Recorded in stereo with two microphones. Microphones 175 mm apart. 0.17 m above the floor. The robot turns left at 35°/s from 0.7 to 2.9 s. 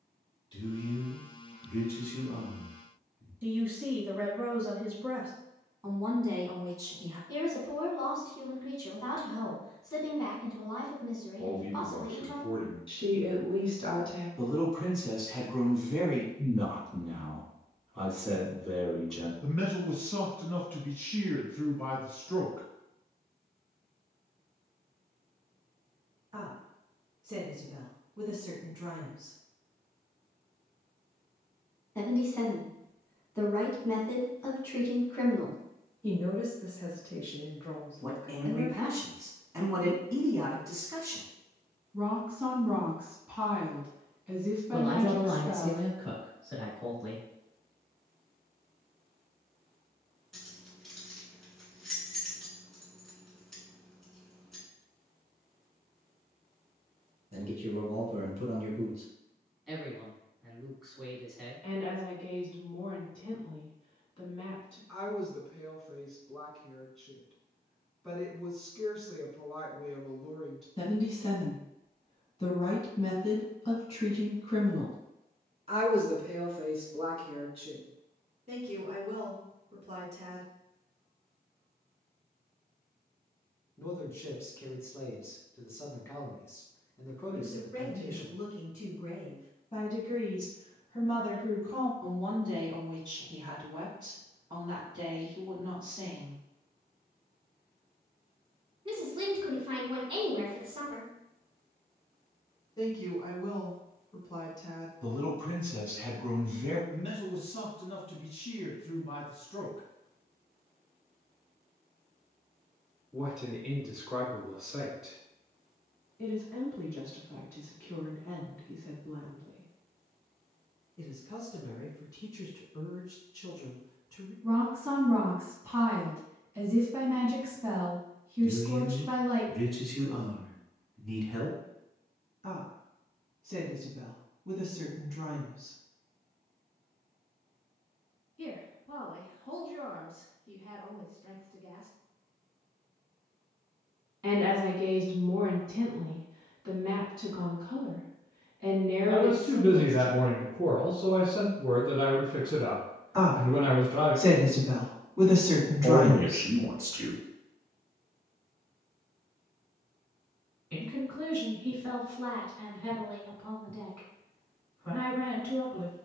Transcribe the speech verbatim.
Do you? Which is your own? Do you see the red rose on his breast? On one day on which he ha- Here is a poor, lost human creature without a home, slipping back into a life of misery All and the possibly intolerable. Reporting. She at least ought to have. The little princess had grown very. Not now. I said very gentle. The metal was soft enough to be sheared through by the stroke. Ah, said Isabel, with a certain dryness. seventy-seven. The right method of treating criminal. He noticed this hesitation in Drone's What look. angry passions, and what an idiotic discussion. Rocks on rocks, piled, as if by magic spell. Well, I draw the line at stealing a cook, said I coldly. Then get your revolver and put on your boots. Everyone, and Luke swayed his head. And as I gazed more intently, the mapped... I was the pale-faced, black-haired chit, but it was scarcely a polite way of alluring to... seventy-seven. The right method of treating criminal. I was the pale-faced, black-haired chit. Thank you, I will, replied Tad. Northern ships carried slaves to the southern colonies, and the produce of the plantation... looking too grave. By degrees, her mother grew calm. On one day on which he had wept, on that day he would not sing. Missus Lynde couldn't find one anywhere for the supper. Thank you, I will, replied Tad. The little princess had grown very... The metal was soft enough to be sheared through by the stroke. What an indescribable sight. It is amply justified to secure an end, he said blandly. It is customary for teachers to urge children to... Re- rocks on rocks, piled, as if by magic spell, here Do scorched you, by light... Rich as you are, need help? Ah, said Isabel, with a certain dryness. Here, Polly, hold your arms. You had only strength to gasp. And as I gazed more intently, the map took on color, and narrowed. I was too busy that morning to quarrel, so I sent word that I would fix it up. Ah, and when I was driving, said Isabel, with a certain dryness. Only if she wants to. In conclusion, he fell flat and heavily upon the deck. When I ran to uplift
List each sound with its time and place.
0.5 s a man speaking: 25° left (ahead or behind), 1.1 m; by 3.3 s 5° right (ahead or behind), 1.1 m
3.4 s a woman speaking: 10° right (ahead or behind), 1.0 m
5.8 s a woman speaking: 20° right (ahead or behind), 1.0 m
7.3 s a woman speaking: 25° left (ahead or behind), 1.1 m
11.4 s a man speaking: 25° left (ahead or behind), 1.2 m
12.9 s a woman speaking: 30° left (ahead or behind), 1.5 m
14.4 s a man speaking: centre (ahead or behind), 1.5 m
16.4 s a man speaking: centre (ahead or behind), 1.8 m
19.4 s a man speaking: 10° left (ahead or behind), 1.5 m
26.3 s a woman speaking: 25° right (ahead or behind), 1.8 m
31.9 s a woman speaking: 15° left (ahead or behind), 1.2 m
36.0 s a woman speaking: 15° left (ahead or behind), 1.5 m
38.0 s a man speaking: 20° right (ahead or behind), 1.1 m
41.9 s a woman speaking: 10° right (ahead or behind), 1.1 m
44.7 s a woman speaking: centre (ahead or behind), 1.6 m
50.3 s keys jangling: centre (ahead or behind), 1.1 m
57.3 s a man speaking: 40° right (ahead or behind), 1.3 m
59.7 s a man speaking: centre (ahead or behind), 1.4 m
61.6 s a woman speaking: 30° left (ahead or behind), 1.6 m
64.9 s a woman speaking: centre (ahead or behind), 1.9 m
70.8 s a woman speaking: 25° left (ahead or behind), 1.7 m
75.7 s a woman speaking: 35° right (ahead or behind), 1.9 m
78.5 s a woman speaking: 40° right (ahead or behind), 1.3 m
83.8 s a man speaking: 15° left (ahead or behind), 1.0 m
87.3 s a woman speaking: 20° left (ahead or behind), 1.2 m
89.7 s a woman speaking: 25° left (ahead or behind), 1.5 m
92.0 s a woman speaking: 25° right (ahead or behind), 2.0 m
98.8 s a woman speaking: 30° right (ahead or behind), 1.2 m
102.8 s a woman speaking: 25° left (ahead or behind), 1.1 m
105.0 s a man speaking: 15° left (ahead or behind), 1.9 m
106.9 s a man speaking: 35° left (ahead or behind), 1.4 m
113.1 s a man speaking: 5° right (ahead or behind), 1.4 m
116.2 s a woman speaking: 15° left (ahead or behind), 1.4 m
121.0 s a man speaking: 20° left (ahead or behind), 1.2 m
124.4 s a woman speaking: 15° right (ahead or behind), 1.2 m
128.4 s a man speaking: centre (ahead or behind), 1.1 m
132.4 s a woman speaking: 50° right (ahead or behind), 1.5 m
138.4 s a woman speaking: 40° left (ahead or behind), 1.5 m
144.2 s a woman speaking: 25° right (ahead or behind), 1.1 m
149.1 s a man speaking: 25° left (ahead or behind), 1.5 m
153.1 s a woman speaking: 20° right (ahead or behind), 1.6 m
155.8 s a man speaking: 15° right (ahead or behind), 1.1 m
160.7 s a woman speaking: 10° left (ahead or behind), 1.9 m